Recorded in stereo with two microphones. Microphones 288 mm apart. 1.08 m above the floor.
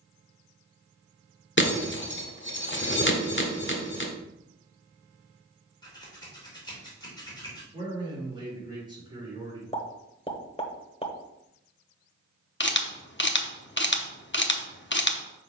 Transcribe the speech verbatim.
Wherein lay the great superiority?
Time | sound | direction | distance
1.6 | breaking glass | 40° left (ahead or behind) | 1.2 m
5.8 | scissors | 15° left (ahead or behind) | 2.5 m
7.7 | a man speaking | 15° right (ahead or behind) | 3.5 m
9.7 | a pop | 20° left (ahead or behind) | 0.9 m
12.6 | a camera shutter | 40° left (ahead or behind) | 0.7 m